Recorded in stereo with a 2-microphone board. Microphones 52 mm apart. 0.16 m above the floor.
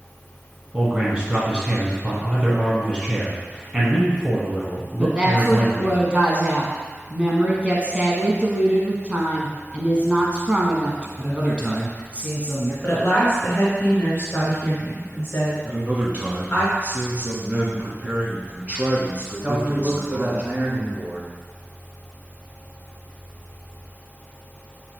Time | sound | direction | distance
0.7 | a man speaking | 15° right (ahead or behind) | 1.4 m
5.0 | a woman speaking | 25° right (ahead or behind) | 1.1 m
11.2 | a man speaking | 20° right (ahead or behind) | 1.1 m
12.8 | a woman speaking | 50° left (ahead or behind) | 2 m
15.7 | a man speaking | 30° right (ahead or behind) | 1.4 m
19.4 | a man speaking | 35° right (ahead or behind) | 1.8 m